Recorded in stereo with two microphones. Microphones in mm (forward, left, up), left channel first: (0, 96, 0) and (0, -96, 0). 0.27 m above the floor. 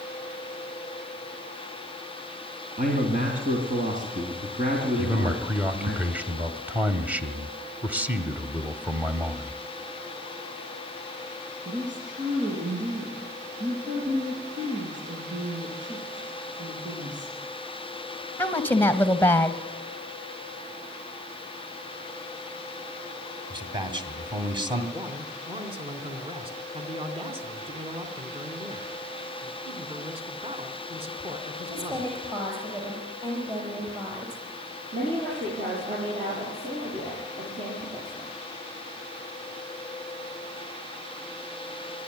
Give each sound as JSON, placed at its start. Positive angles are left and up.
{"t": 2.8, "sound": "a man speaking", "side_deg": -45, "distance_m": 2.5}
{"t": 5.0, "sound": "a man speaking", "side_deg": -10, "distance_m": 1.1}
{"t": 11.7, "sound": "a woman speaking", "side_deg": -80, "distance_m": 5.5}
{"t": 18.4, "sound": "a woman speaking", "side_deg": 10, "distance_m": 1.1}
{"t": 23.5, "sound": "a man speaking", "side_deg": -25, "distance_m": 2.0}
{"t": 24.9, "sound": "a man speaking", "side_deg": -30, "distance_m": 2.5}
{"t": 31.7, "sound": "a woman speaking", "side_deg": -20, "distance_m": 7.5}
{"t": 34.9, "sound": "a woman speaking", "side_deg": -30, "distance_m": 5.5}